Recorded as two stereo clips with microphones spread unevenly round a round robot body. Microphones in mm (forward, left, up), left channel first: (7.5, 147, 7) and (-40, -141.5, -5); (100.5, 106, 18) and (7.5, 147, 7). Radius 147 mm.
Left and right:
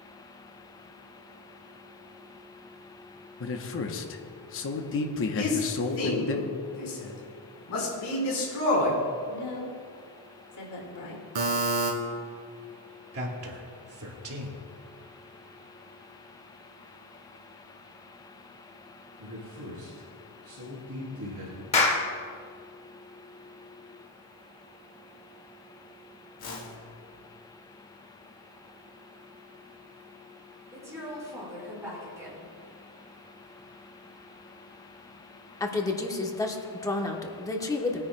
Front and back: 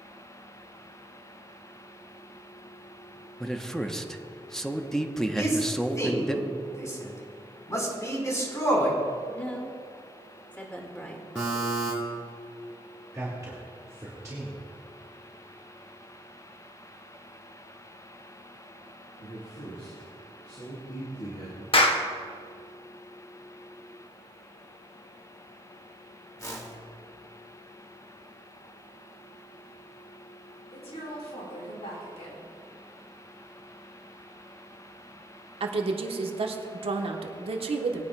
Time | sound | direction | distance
3.4 | a man speaking | 65° left | 1.0 m
5.4 | a man speaking | 35° left | 5 m
9.3 | a woman speaking | 55° left | 2.0 m
11.3 | a buzzer | 115° right | 2.0 m
13.1 | a man speaking | 135° right | 1.9 m
19.2 | a man speaking | 65° right | 4.5 m
21.7 | a clap | 10° left | 1.3 m
26.4 | a whoosh | 35° left | 2.5 m
30.7 | a woman speaking | 20° right | 5 m
35.6 | a woman speaking | 160° left | 1.2 m